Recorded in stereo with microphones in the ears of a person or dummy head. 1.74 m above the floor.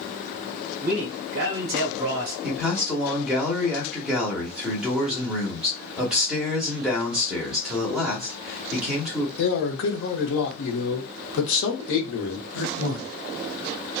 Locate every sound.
0.8 s a man speaking: 45° right (ahead or behind), 0.8 m
2.4 s a man speaking: centre (ahead or behind), 0.8 m
9.4 s a man speaking: 65° left (ahead or behind), 0.8 m
12.5 s a man speaking: 75° left (ahead or behind), 1.4 m